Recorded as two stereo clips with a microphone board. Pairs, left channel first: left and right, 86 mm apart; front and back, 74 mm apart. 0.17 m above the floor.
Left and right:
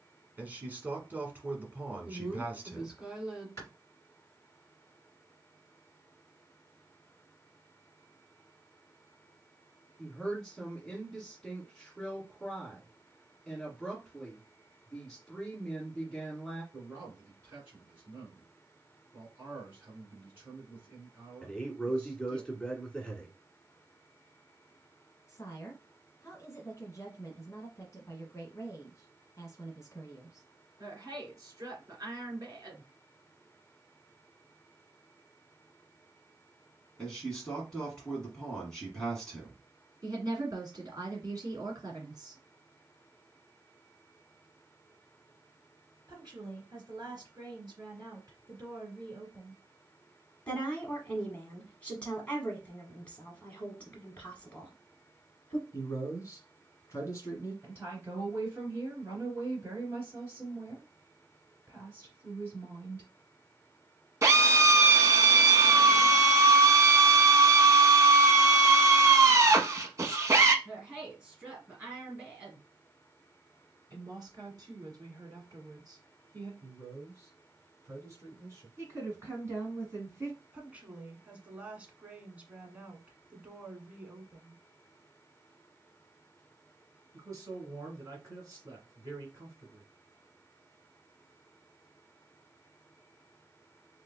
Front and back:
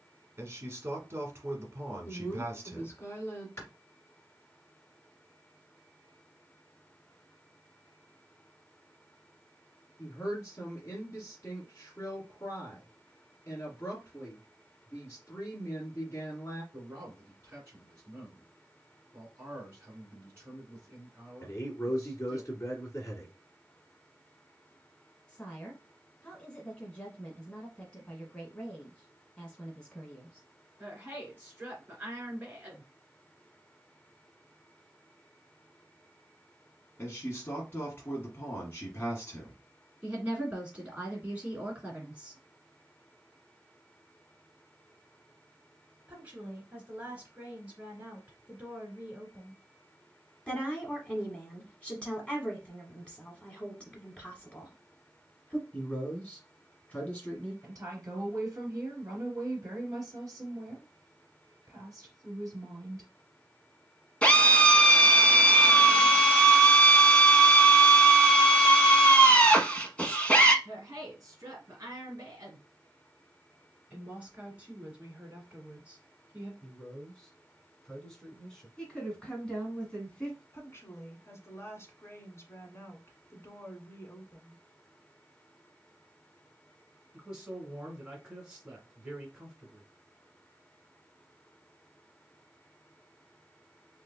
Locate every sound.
0.4 s a man speaking: 145° right, 1.3 m
2.0 s a woman speaking: 15° right, 1.5 m
3.6 s a clap: 40° left, 1.8 m
10.0 s a woman speaking: 5° left, 1.6 m
16.7 s a man speaking: 140° right, 2.0 m
21.4 s a man speaking: 10° left, 1.7 m
25.3 s a woman speaking: 65° left, 1.4 m
30.8 s a woman speaking: 125° right, 2 m
37.0 s a man speaking: 15° left, 1.3 m
40.0 s a woman speaking: 115° right, 2.5 m
46.1 s a woman speaking: 115° right, 2.5 m
50.5 s a woman speaking: 45° left, 1.0 m
55.7 s a man speaking: 55° left, 1.8 m
57.6 s a woman speaking: 150° right, 2.5 m
64.2 s a drill: 65° right, 0.7 m
70.7 s a woman speaking: 155° right, 2.5 m
73.9 s a woman speaking: 115° right, 2.5 m
76.6 s a man speaking: 80° right, 1.6 m
78.8 s a woman speaking: 70° right, 1.8 m
80.5 s a woman speaking: 25° right, 1.3 m
87.1 s a man speaking: 110° right, 2 m